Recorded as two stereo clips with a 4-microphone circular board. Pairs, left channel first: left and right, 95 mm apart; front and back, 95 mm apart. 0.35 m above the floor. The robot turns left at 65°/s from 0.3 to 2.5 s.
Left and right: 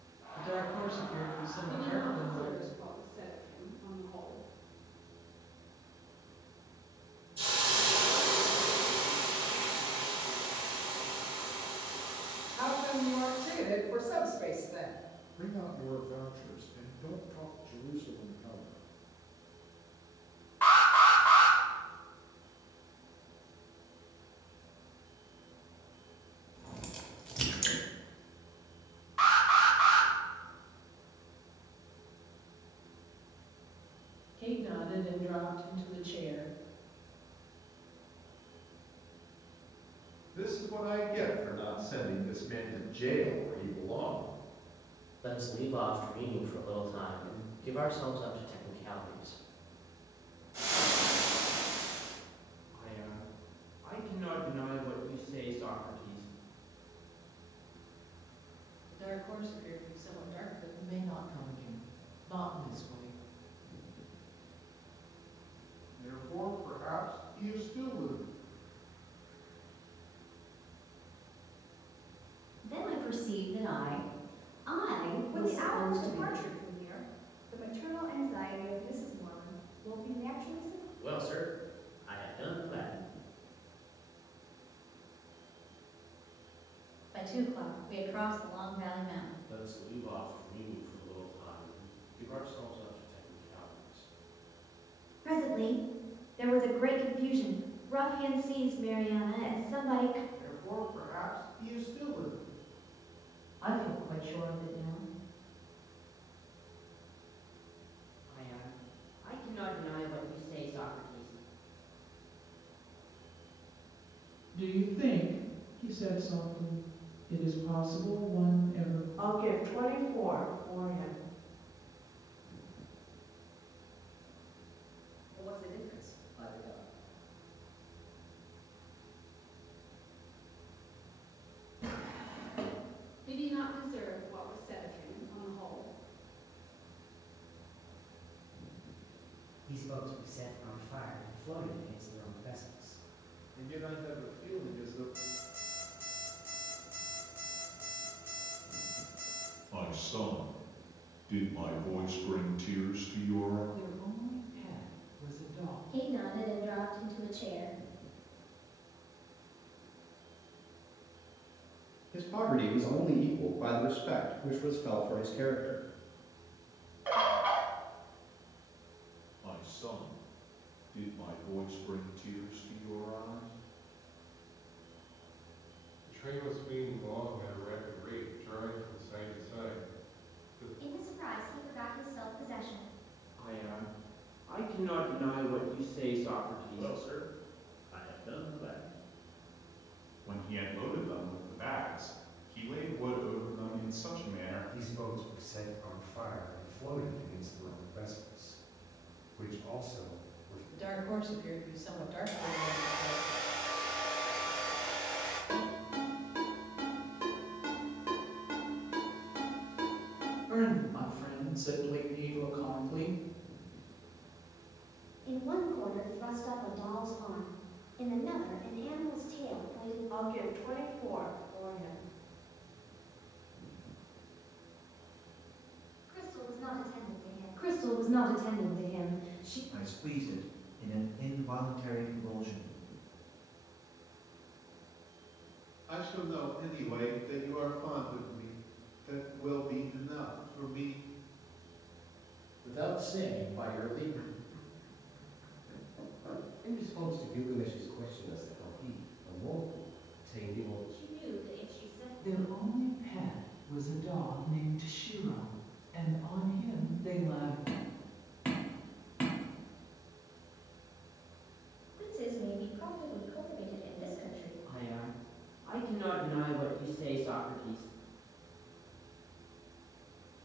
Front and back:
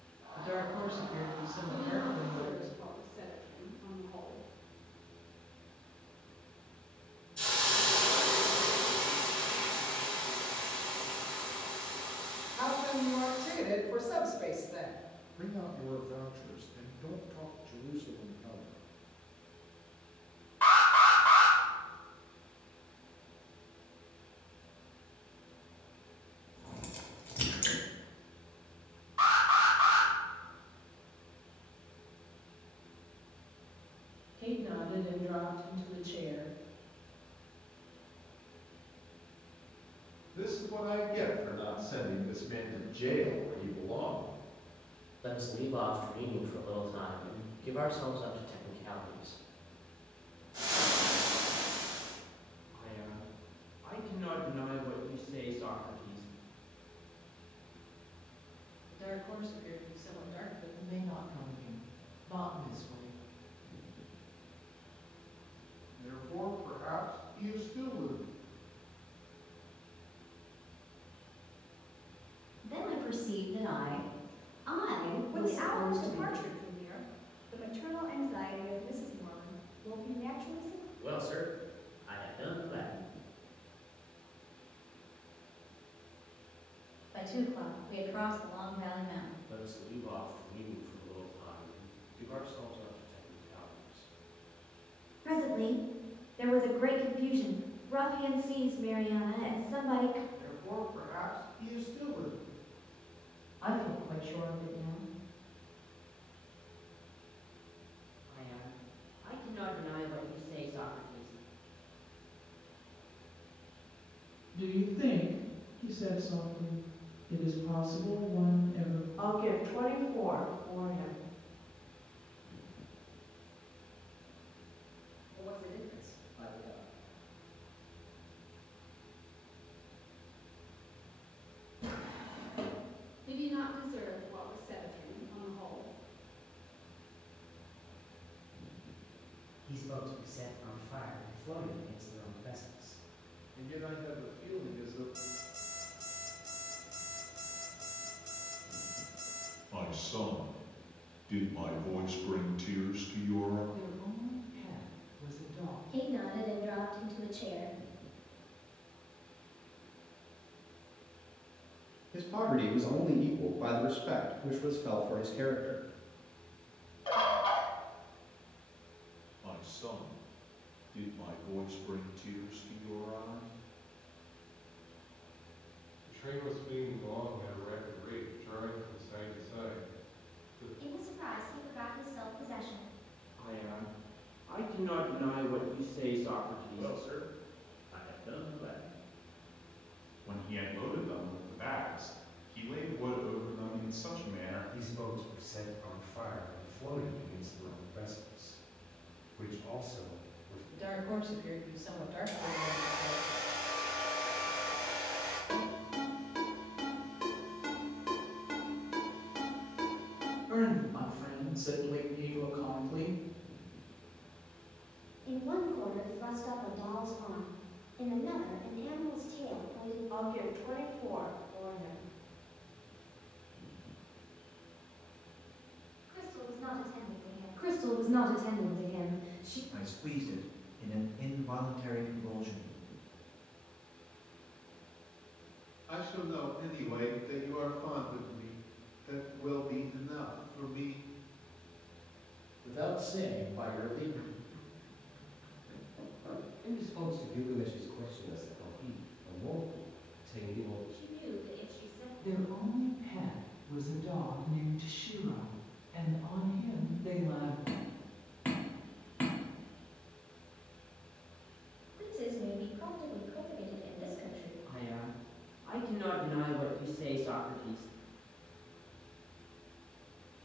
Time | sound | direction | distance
0.3 | a woman speaking | 95° left | 2.0 m
1.7 | a woman speaking | 5° right | 1.0 m
7.4 | a hiss | 80° right | 1.4 m
12.6 | a woman speaking | 95° right | 0.8 m
15.4 | a man speaking | 85° left | 1.0 m
20.6 | an alarm | 40° left | 1.0 m
26.6 | a crack | 20° left | 0.6 m
29.2 | an alarm | straight behind | 1.1 m
34.4 | a woman speaking | 155° right | 1.1 m
40.4 | a man speaking | 30° left | 1.5 m
45.2 | a man speaking | 50° left | 1.0 m
50.5 | frying | 140° right | 0.8 m
52.7 | a man speaking | 65° right | 0.8 m
58.9 | a woman speaking | 40° right | 1.1 m
60.8 | a woman speaking | 170° right | 0.9 m
66.0 | a man speaking | 25° left | 1.4 m
72.6 | a woman speaking | 120° right | 1.1 m
75.3 | a woman speaking | 85° right | 0.9 m
81.0 | a man speaking | 155° left | 1.1 m
87.1 | a woman speaking | 15° right | 1.0 m
89.5 | a man speaking | 120° right | 1.7 m
95.2 | a woman speaking | 25° left | 0.9 m
100.3 | a man speaking | 125° right | 1.6 m
103.6 | a woman speaking | 75° right | 1.6 m
108.3 | a man speaking | 130° left | 1.0 m
114.5 | a woman speaking | 30° right | 1.7 m
119.2 | a woman speaking | 70° right | 1.3 m
125.3 | a man speaking | straight ahead | 1.1 m
131.8 | a drawer | 155° right | 0.7 m
133.3 | a woman speaking | 150° left | 0.9 m
139.7 | a man speaking | 90° right | 0.9 m
143.6 | a man speaking | 75° right | 1.2 m
145.2 | an alarm clock | 30° right | 0.6 m
149.7 | a man speaking | 80° right | 0.9 m
153.7 | a woman speaking | 90° right | 1.0 m
155.9 | a woman speaking | 90° right | 1.4 m
162.1 | a man speaking | 120° left | 0.9 m
167.1 | a bird | 20° right | 0.6 m
169.4 | a man speaking | 90° left | 1.0 m
176.1 | a man speaking | 35° right | 1.4 m
180.8 | a woman speaking | 105° left | 1.3 m
183.4 | a man speaking | straight ahead | 1.5 m
186.7 | a man speaking | 175° left | 1.6 m
190.2 | a man speaking | 60° right | 1.1 m
194.7 | a man speaking | 55° right | 1.9 m
200.7 | a woman speaking | straight behind | 0.8 m
202.3 | a hair dryer | 165° left | 1.3 m
205.5 | a ringtone | 85° right | 0.8 m
210.5 | a woman speaking | 130° right | 1.6 m
215.2 | a woman speaking | 35° left | 1.0 m
220.1 | a woman speaking | 160° right | 1.0 m
226.1 | a woman speaking | 155° left | 1.8 m
227.6 | a woman speaking | 170° left | 1.6 m
229.7 | a man speaking | 115° right | 0.9 m
235.9 | a man speaking | 45° right | 1.2 m
242.6 | a man speaking | 135° right | 1.9 m
244.1 | laughter | 145° left | 1.5 m
246.6 | a man speaking | 110° right | 1.7 m
250.9 | a woman speaking | 55° left | 1.5 m
252.2 | a woman speaking | 45° left | 1.2 m
257.7 | hammering | 35° left | 0.7 m
262.0 | a woman speaking | 120° left | 1.1 m
264.6 | a man speaking | 105° right | 1.4 m